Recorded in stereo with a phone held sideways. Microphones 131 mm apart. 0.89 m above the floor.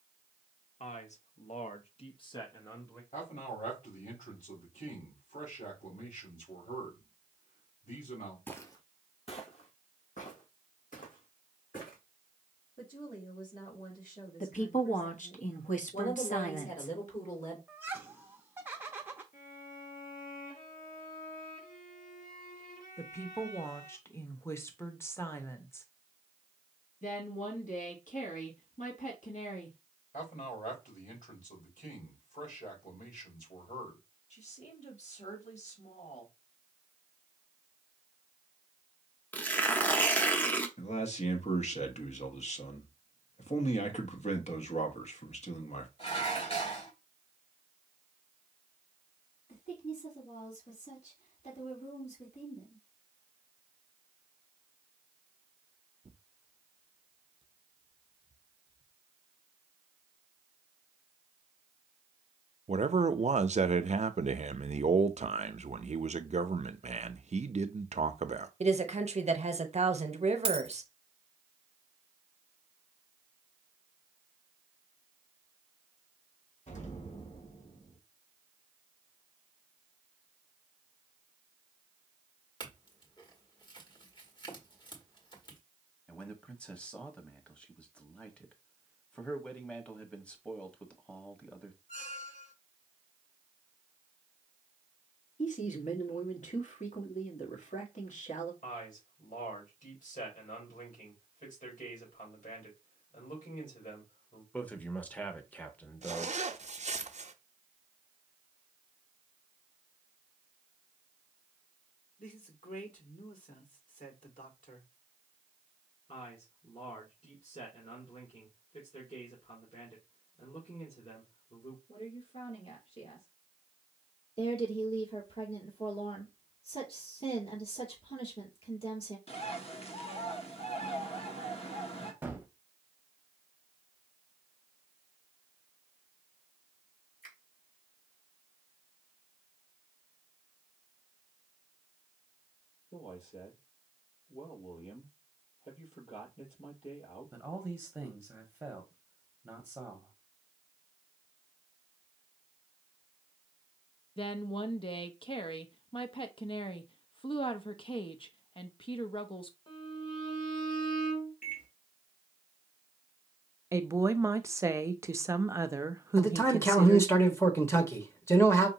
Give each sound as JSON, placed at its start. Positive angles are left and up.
{"t": 0.8, "sound": "a man speaking", "side_deg": 55, "distance_m": 1.0}
{"t": 3.1, "sound": "a man speaking", "side_deg": 60, "distance_m": 3.0}
{"t": 8.5, "sound": "footsteps", "side_deg": 10, "distance_m": 0.9}
{"t": 12.8, "sound": "a woman speaking", "side_deg": 85, "distance_m": 3.5}
{"t": 14.4, "sound": "a woman speaking", "side_deg": 65, "distance_m": 1.1}
{"t": 15.9, "sound": "a woman speaking", "side_deg": 65, "distance_m": 2.0}
{"t": 17.7, "sound": "laughter", "side_deg": -15, "distance_m": 0.6}
{"t": 19.3, "sound": "a violin", "side_deg": 75, "distance_m": 2.0}
{"t": 23.0, "sound": "a woman speaking", "side_deg": 20, "distance_m": 1.0}
{"t": 27.0, "sound": "a woman speaking", "side_deg": 65, "distance_m": 1.7}
{"t": 30.1, "sound": "a man speaking", "side_deg": 65, "distance_m": 3.5}
{"t": 34.3, "sound": "a woman speaking", "side_deg": 55, "distance_m": 2.0}
{"t": 39.3, "sound": "tearing paper", "side_deg": 15, "distance_m": 0.7}
{"t": 40.8, "sound": "a man speaking", "side_deg": 55, "distance_m": 1.2}
{"t": 46.0, "sound": "dishes clattering", "side_deg": 45, "distance_m": 2.5}
{"t": 49.5, "sound": "a woman speaking", "side_deg": 65, "distance_m": 2.5}
{"t": 56.0, "sound": "tearing paper", "side_deg": -35, "distance_m": 0.6}
{"t": 62.7, "sound": "a man speaking", "side_deg": -55, "distance_m": 0.5}
{"t": 68.6, "sound": "a woman speaking", "side_deg": -50, "distance_m": 0.8}
{"t": 70.5, "sound": "a dropped coin", "side_deg": -40, "distance_m": 0.8}
{"t": 76.7, "sound": "an explosion", "side_deg": 55, "distance_m": 2.0}
{"t": 82.6, "sound": "a clink", "side_deg": 35, "distance_m": 1.5}
{"t": 86.1, "sound": "a man speaking", "side_deg": 10, "distance_m": 1.2}
{"t": 91.9, "sound": "a squeak", "side_deg": 65, "distance_m": 2.5}
{"t": 95.4, "sound": "a man speaking", "side_deg": 60, "distance_m": 1.7}
{"t": 98.6, "sound": "a man speaking", "side_deg": 70, "distance_m": 3.5}
{"t": 104.5, "sound": "a man speaking", "side_deg": 10, "distance_m": 0.9}
{"t": 106.0, "sound": "a zipper", "side_deg": -55, "distance_m": 0.6}
{"t": 112.2, "sound": "a man speaking", "side_deg": 75, "distance_m": 2.0}
{"t": 116.1, "sound": "a man speaking", "side_deg": 50, "distance_m": 2.5}
{"t": 121.9, "sound": "a woman speaking", "side_deg": 45, "distance_m": 2.5}
{"t": 124.4, "sound": "a woman speaking", "side_deg": 45, "distance_m": 2.5}
{"t": 129.3, "sound": "a bird", "side_deg": 45, "distance_m": 1.0}
{"t": 132.2, "sound": "a gunshot", "side_deg": -15, "distance_m": 0.8}
{"t": 137.2, "sound": "a finger snap", "side_deg": 85, "distance_m": 2.5}
{"t": 142.9, "sound": "a man speaking", "side_deg": 50, "distance_m": 3.5}
{"t": 147.3, "sound": "a man speaking", "side_deg": -10, "distance_m": 0.9}
{"t": 154.2, "sound": "a woman speaking", "side_deg": 40, "distance_m": 0.6}
{"t": 159.7, "sound": "a violin", "side_deg": 35, "distance_m": 1.2}
{"t": 161.4, "sound": "a microwave", "side_deg": 70, "distance_m": 1.9}
{"t": 163.7, "sound": "a woman speaking", "side_deg": -20, "distance_m": 0.5}
{"t": 166.2, "sound": "a man speaking", "side_deg": 20, "distance_m": 1.2}